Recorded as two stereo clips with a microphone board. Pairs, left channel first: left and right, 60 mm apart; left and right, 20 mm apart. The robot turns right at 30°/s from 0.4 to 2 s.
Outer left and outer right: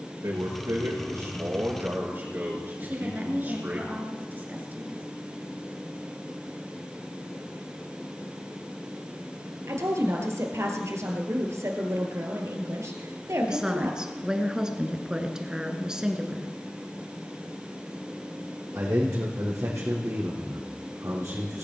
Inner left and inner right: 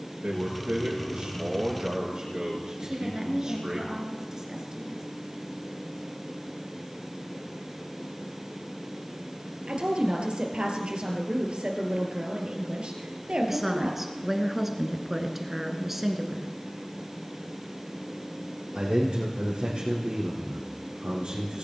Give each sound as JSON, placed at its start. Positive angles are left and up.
{"t": 0.2, "sound": "a man speaking", "azimuth_deg": -90, "distance_m": 5.0}
{"t": 2.8, "sound": "a woman speaking", "side_deg": -30, "distance_m": 1.9}
{"t": 9.7, "sound": "a woman speaking", "side_deg": -55, "distance_m": 2.0}
{"t": 13.5, "sound": "a woman speaking", "side_deg": -15, "distance_m": 1.2}
{"t": 18.8, "sound": "a man speaking", "side_deg": -60, "distance_m": 3.5}